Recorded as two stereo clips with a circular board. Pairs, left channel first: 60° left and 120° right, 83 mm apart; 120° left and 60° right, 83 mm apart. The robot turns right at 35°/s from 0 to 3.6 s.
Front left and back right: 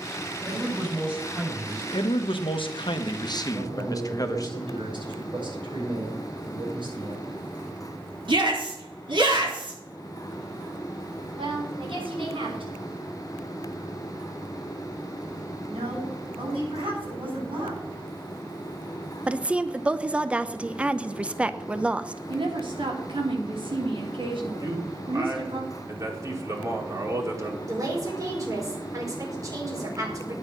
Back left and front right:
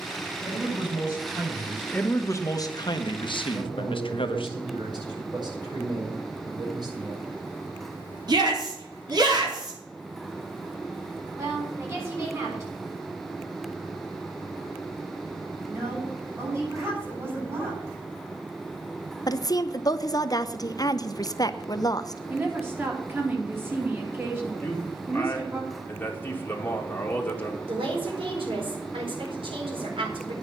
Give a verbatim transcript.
Edward was most kindly, Edward was most kindly received by Mister Heatherstone. Requested to remain witness the matter. Yes! Yes! Well, I guess you may have it. No, only perhaps it wasn't locked. But it seemed that both his audacity and his respect were lost. You never stopped coming to see me occasionally. You, I, and that thief Lamont are all that are... Delays are dangerous. Unexpected changes are apt to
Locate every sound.
0.4 s a man speaking: 140° left, 7.5 m; by 1.8 s 175° right, 7.5 m
1.9 s a man speaking: 50° left, 1.1 m; by 4.5 s 105° left, 1.1 m
3.5 s a man speaking: 100° right, 6 m
8.3 s a shout: 100° right, 3.5 m
11.4 s a woman speaking: 115° right, 6.5 m
15.7 s a woman speaking: 120° right, 8 m
19.3 s a woman speaking: 165° left, 0.7 m
22.3 s a woman speaking: 125° right, 3.5 m
24.6 s a man speaking: 170° right, 2 m
27.7 s a woman speaking: 70° right, 4.5 m